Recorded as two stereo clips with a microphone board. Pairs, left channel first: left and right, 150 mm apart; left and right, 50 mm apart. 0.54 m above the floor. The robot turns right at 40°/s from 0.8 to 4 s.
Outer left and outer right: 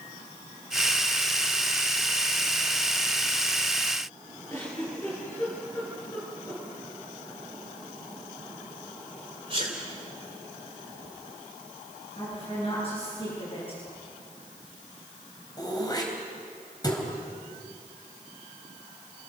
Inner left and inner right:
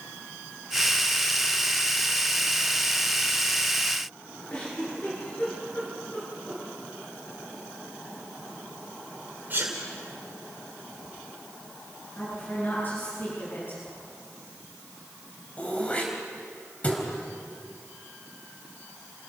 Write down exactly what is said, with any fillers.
I prefer not to speak of it.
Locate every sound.
4.5 s a giggle: 20° left (ahead or behind), 9.5 m
9.5 s a sneeze: 40° right (ahead or behind), 1.9 m
12.2 s a woman speaking: 40° left (ahead or behind), 9.5 m
15.6 s throat clearing: 25° left (ahead or behind), 3.5 m